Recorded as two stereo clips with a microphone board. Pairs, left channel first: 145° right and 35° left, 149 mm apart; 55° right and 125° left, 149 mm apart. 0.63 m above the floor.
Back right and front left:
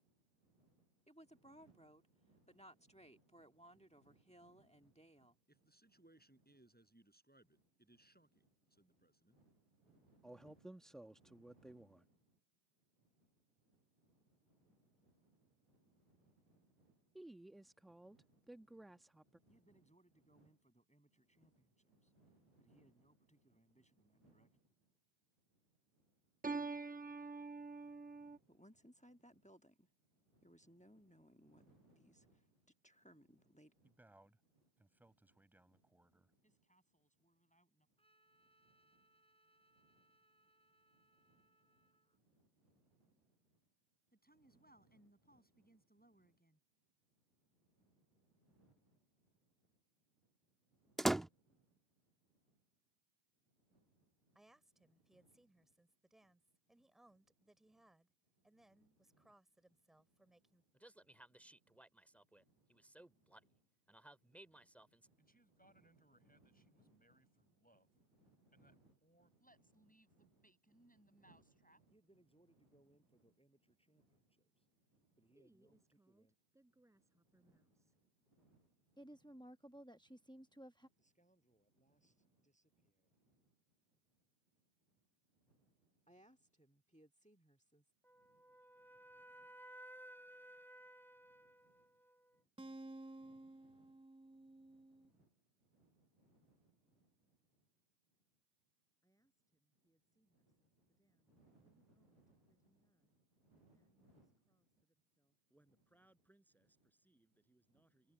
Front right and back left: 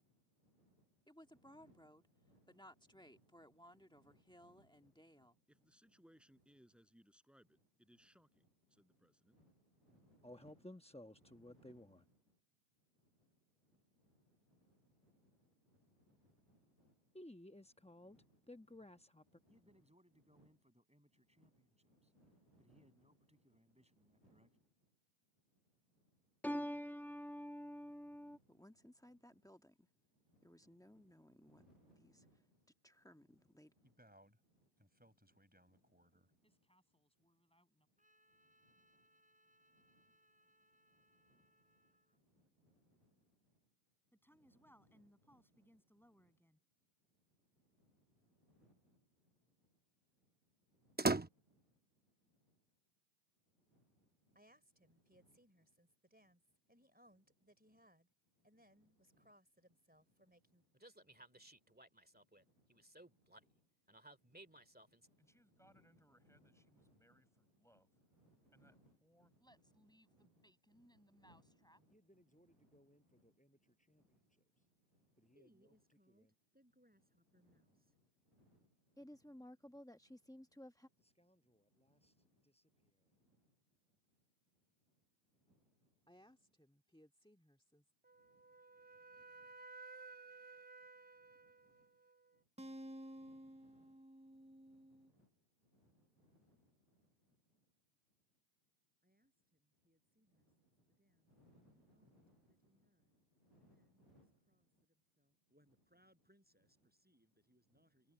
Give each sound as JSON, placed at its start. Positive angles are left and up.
{"t": 1.1, "sound": "a woman speaking", "azimuth_deg": -110}
{"t": 5.5, "sound": "a man speaking", "azimuth_deg": -150}
{"t": 10.2, "sound": "a man speaking", "azimuth_deg": -60}
{"t": 17.1, "sound": "a woman speaking", "azimuth_deg": -55}
{"t": 19.5, "sound": "a man speaking", "azimuth_deg": 170}
{"t": 26.4, "sound": "a piano", "azimuth_deg": 25}
{"t": 28.5, "sound": "a woman speaking", "azimuth_deg": -120}
{"t": 33.8, "sound": "a man speaking", "azimuth_deg": 110}
{"t": 36.4, "sound": "a woman speaking", "azimuth_deg": -110}
{"t": 38.0, "sound": "a trumpet", "azimuth_deg": 160}
{"t": 44.1, "sound": "a woman speaking", "azimuth_deg": -130}
{"t": 51.0, "sound": "a door slam", "azimuth_deg": 125}
{"t": 54.4, "sound": "a woman speaking", "azimuth_deg": 120}
{"t": 60.7, "sound": "a man speaking", "azimuth_deg": 135}
{"t": 65.2, "sound": "a man speaking", "azimuth_deg": -130}
{"t": 69.4, "sound": "a woman speaking", "azimuth_deg": -120}
{"t": 71.9, "sound": "a man speaking", "azimuth_deg": -95}
{"t": 75.3, "sound": "a woman speaking", "azimuth_deg": 105}
{"t": 79.0, "sound": "a woman speaking", "azimuth_deg": -110}
{"t": 81.0, "sound": "a man speaking", "azimuth_deg": -105}
{"t": 86.1, "sound": "a woman speaking", "azimuth_deg": -110}
{"t": 88.0, "sound": "a flute", "azimuth_deg": 135}
{"t": 92.6, "sound": "a guitar", "azimuth_deg": 85}
{"t": 99.0, "sound": "a woman speaking", "azimuth_deg": 145}
{"t": 105.5, "sound": "a man speaking", "azimuth_deg": 135}